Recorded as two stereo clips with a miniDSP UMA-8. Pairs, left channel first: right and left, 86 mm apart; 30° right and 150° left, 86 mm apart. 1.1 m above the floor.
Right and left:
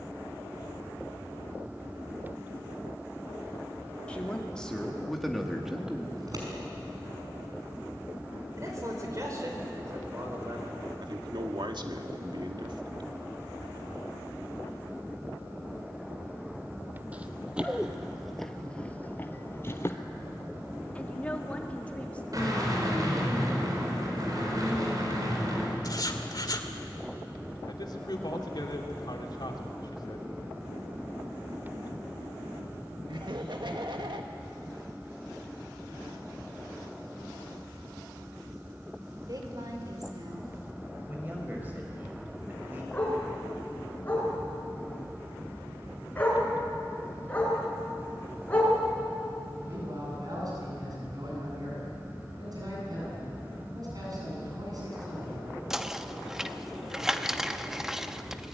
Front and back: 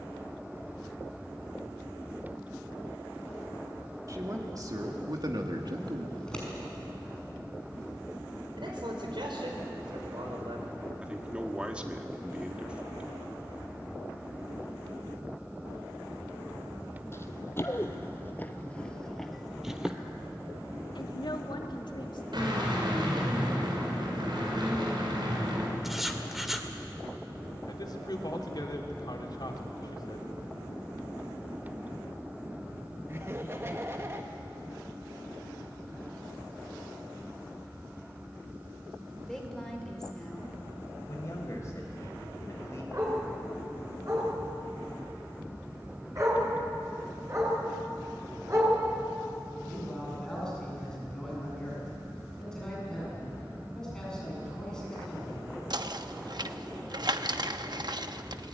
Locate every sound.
4.1 s a man speaking: 165° right, 3 m; by 6.1 s 170° left, 2.5 m
6.2 s scissors: 50° left, 6 m
8.6 s a man speaking: 140° left, 5 m
11.0 s a man speaking: 75° left, 2.0 m
17.1 s running footsteps: 20° left, 1.9 m; by 20.0 s 135° right, 1.6 m
20.9 s a woman speaking: 15° right, 2.5 m
22.3 s a drill: 130° left, 5 m
25.8 s writing: 125° right, 1.7 m
27.7 s a man speaking: 65° right, 3 m
33.1 s laughter: 90° left, 1.5 m
39.3 s a woman speaking: 55° left, 3.5 m
41.1 s a man speaking: 25° left, 5.5 m
42.9 s a dog barking: 160° right, 6.5 m
49.7 s a man speaking: 50° left, 8.5 m
55.7 s knocking: 175° left, 0.8 m